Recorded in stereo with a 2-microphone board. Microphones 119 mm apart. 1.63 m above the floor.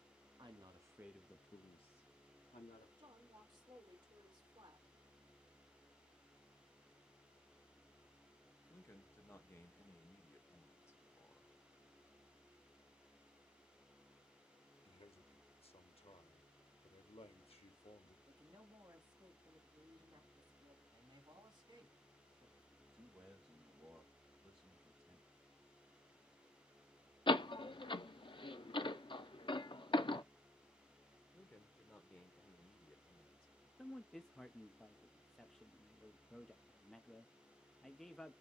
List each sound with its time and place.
0.4 s a woman speaking: 40° right (ahead or behind), 1.1 m; by 2.9 s 90° left, 1.3 m
3.0 s a woman speaking: 40° right (ahead or behind), 2.5 m
8.7 s a man speaking: 20° left (ahead or behind), 1.0 m
14.8 s a man speaking: 55° left (ahead or behind), 1.1 m
18.3 s a woman speaking: 40° right (ahead or behind), 2.0 m
20.9 s a man speaking: 35° right (ahead or behind), 3 m
22.8 s a man speaking: 15° right (ahead or behind), 1.4 m
27.3 s a door slam: 45° left (ahead or behind), 0.5 m
31.3 s a man speaking: 15° left (ahead or behind), 0.6 m
33.8 s a man speaking: 5° left (ahead or behind), 0.6 m